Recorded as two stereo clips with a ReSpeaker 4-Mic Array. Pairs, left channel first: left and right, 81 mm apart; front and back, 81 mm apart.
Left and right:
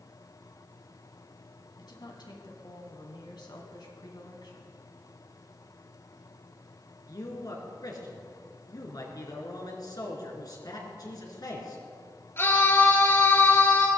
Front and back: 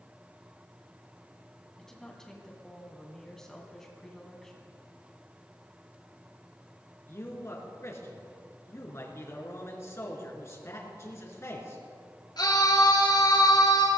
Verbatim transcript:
I did not take the fall of a mere selfish predilection. You look Christian. You might be the Roman soldier who spat in Jesus' face.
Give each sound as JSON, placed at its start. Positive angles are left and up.
{"t": 1.8, "sound": "a woman speaking", "azimuth_deg": 80, "distance_m": 2.5}
{"t": 7.1, "sound": "a man speaking", "azimuth_deg": 55, "distance_m": 3.5}
{"t": 12.4, "sound": "a scream", "azimuth_deg": 30, "distance_m": 4.5}